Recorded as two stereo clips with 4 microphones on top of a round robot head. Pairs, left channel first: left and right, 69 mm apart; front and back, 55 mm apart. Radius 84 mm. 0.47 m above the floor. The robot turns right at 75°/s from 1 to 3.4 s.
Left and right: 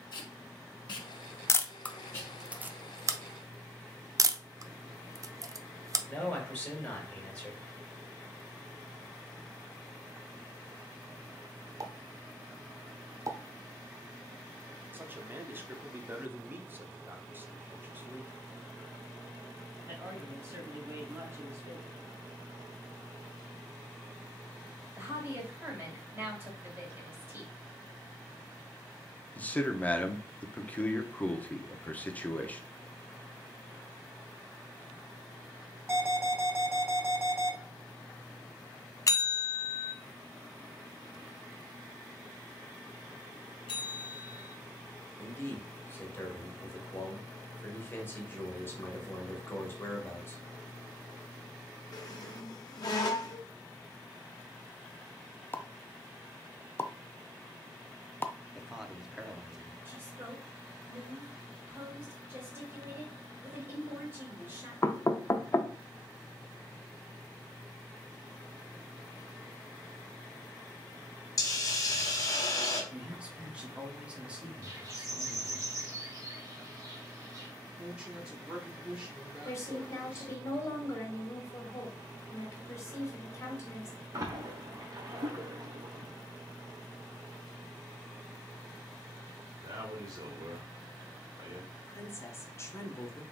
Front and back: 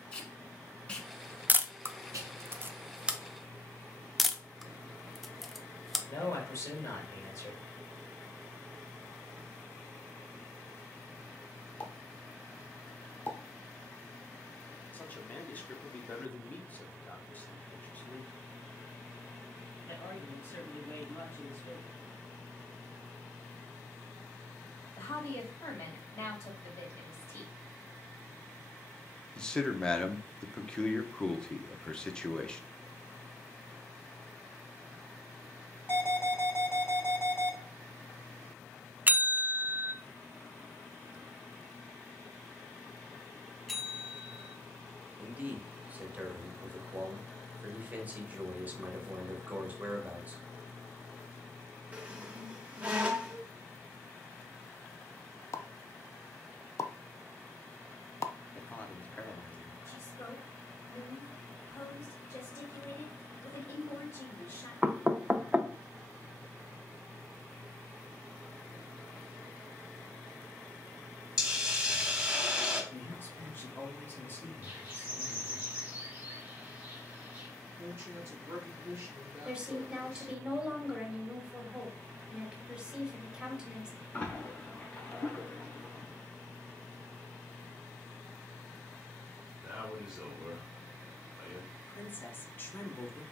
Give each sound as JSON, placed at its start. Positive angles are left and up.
{"t": 0.1, "sound": "tape being pulled", "azimuth_deg": 70, "distance_m": 1.1}
{"t": 1.5, "sound": "a camera shutter", "azimuth_deg": 125, "distance_m": 0.5}
{"t": 6.1, "sound": "a man speaking", "azimuth_deg": 20, "distance_m": 2.0}
{"t": 11.8, "sound": "a pop", "azimuth_deg": -55, "distance_m": 0.8}
{"t": 14.9, "sound": "a man speaking", "azimuth_deg": -45, "distance_m": 1.0}
{"t": 19.9, "sound": "a man speaking", "azimuth_deg": -35, "distance_m": 3.0}
{"t": 25.0, "sound": "a woman speaking", "azimuth_deg": -35, "distance_m": 3.0}
{"t": 29.4, "sound": "a man speaking", "azimuth_deg": 55, "distance_m": 0.8}
{"t": 35.9, "sound": "an alarm", "azimuth_deg": -45, "distance_m": 3.0}
{"t": 39.1, "sound": "a bell", "azimuth_deg": 120, "distance_m": 0.5}
{"t": 43.7, "sound": "a bell", "azimuth_deg": 90, "distance_m": 0.9}
{"t": 45.2, "sound": "a man speaking", "azimuth_deg": 135, "distance_m": 1.5}
{"t": 51.9, "sound": "a squeak", "azimuth_deg": 115, "distance_m": 1.1}
{"t": 55.5, "sound": "a pop", "azimuth_deg": 30, "distance_m": 0.5}
{"t": 58.5, "sound": "a man speaking", "azimuth_deg": -15, "distance_m": 0.9}
{"t": 59.9, "sound": "a woman speaking", "azimuth_deg": -35, "distance_m": 2.5}
{"t": 64.8, "sound": "knocking", "azimuth_deg": 120, "distance_m": 0.7}
{"t": 71.4, "sound": "a hiss", "azimuth_deg": 110, "distance_m": 1.7}
{"t": 72.9, "sound": "a man speaking", "azimuth_deg": -20, "distance_m": 1.7}
{"t": 74.6, "sound": "a bird", "azimuth_deg": -125, "distance_m": 1.3}
{"t": 77.8, "sound": "a woman speaking", "azimuth_deg": -150, "distance_m": 1.3}
{"t": 79.5, "sound": "a woman speaking", "azimuth_deg": 110, "distance_m": 1.7}
{"t": 84.1, "sound": "a splash", "azimuth_deg": -60, "distance_m": 1.2}
{"t": 89.6, "sound": "a man speaking", "azimuth_deg": -110, "distance_m": 1.8}
{"t": 91.8, "sound": "a woman speaking", "azimuth_deg": 45, "distance_m": 1.2}